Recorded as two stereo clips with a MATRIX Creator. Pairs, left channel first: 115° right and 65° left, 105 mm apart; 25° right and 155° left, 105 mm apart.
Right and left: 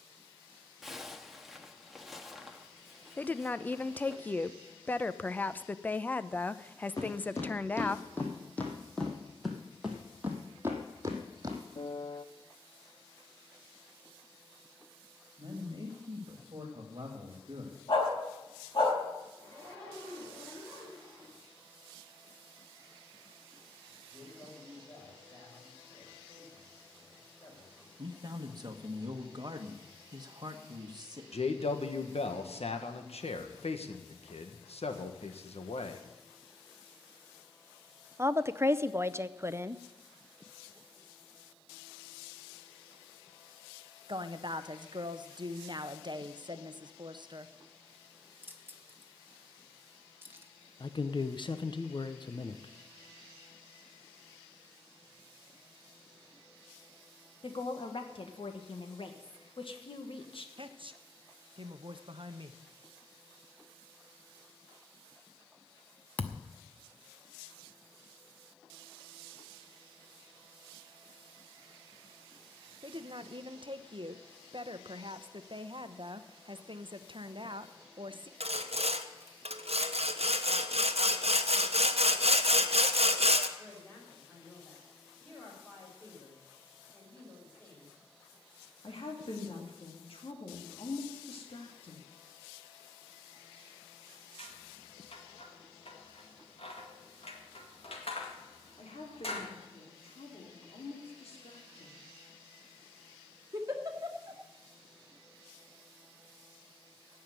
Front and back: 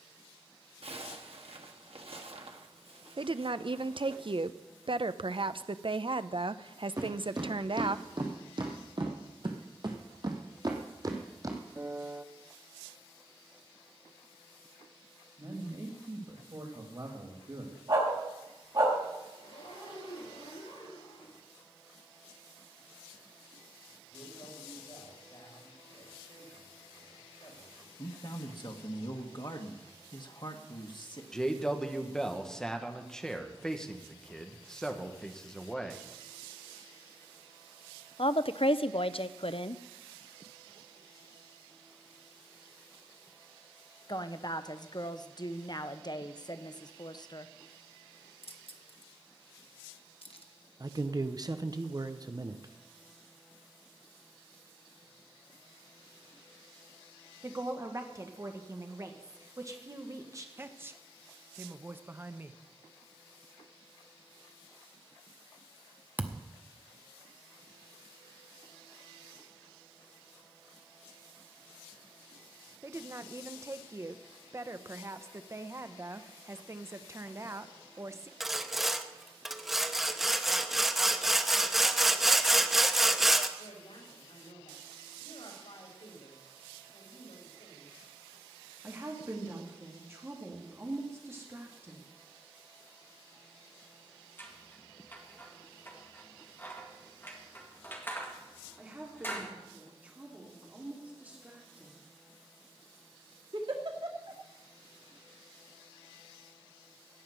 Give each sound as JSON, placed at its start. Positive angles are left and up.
{"t": 0.8, "sound": "a zipper", "azimuth_deg": 155, "distance_m": 1.4}
{"t": 3.2, "sound": "a woman speaking", "azimuth_deg": 175, "distance_m": 0.6}
{"t": 7.0, "sound": "footsteps", "azimuth_deg": -165, "distance_m": 3.0}
{"t": 11.8, "sound": "a piano", "azimuth_deg": -140, "distance_m": 0.8}
{"t": 15.4, "sound": "a man speaking", "azimuth_deg": 110, "distance_m": 1.9}
{"t": 17.9, "sound": "a dog barking", "azimuth_deg": -155, "distance_m": 4.0}
{"t": 19.4, "sound": "a zipper", "azimuth_deg": -35, "distance_m": 8.5}
{"t": 24.1, "sound": "a man speaking", "azimuth_deg": -60, "distance_m": 5.5}
{"t": 28.0, "sound": "a man speaking", "azimuth_deg": 20, "distance_m": 1.3}
{"t": 31.3, "sound": "a man speaking", "azimuth_deg": -105, "distance_m": 1.4}
{"t": 38.2, "sound": "a woman speaking", "azimuth_deg": 0, "distance_m": 0.6}
{"t": 44.1, "sound": "a woman speaking", "azimuth_deg": 25, "distance_m": 0.9}
{"t": 48.4, "sound": "keys jangling", "azimuth_deg": 0, "distance_m": 1.3}
{"t": 50.8, "sound": "a man speaking", "azimuth_deg": -155, "distance_m": 0.8}
{"t": 57.4, "sound": "a woman speaking", "azimuth_deg": -145, "distance_m": 1.5}
{"t": 60.6, "sound": "a man speaking", "azimuth_deg": 90, "distance_m": 0.9}
{"t": 66.2, "sound": "a thud", "azimuth_deg": -160, "distance_m": 0.9}
{"t": 72.8, "sound": "a woman speaking", "azimuth_deg": 95, "distance_m": 0.7}
{"t": 78.4, "sound": "sawing", "azimuth_deg": 70, "distance_m": 0.9}
{"t": 83.6, "sound": "a man speaking", "azimuth_deg": -45, "distance_m": 5.5}
{"t": 88.8, "sound": "a woman speaking", "azimuth_deg": -140, "distance_m": 2.0}
{"t": 94.4, "sound": "scissors", "azimuth_deg": -95, "distance_m": 1.9}
{"t": 98.8, "sound": "a woman speaking", "azimuth_deg": -130, "distance_m": 3.0}
{"t": 103.5, "sound": "a giggle", "azimuth_deg": 125, "distance_m": 1.9}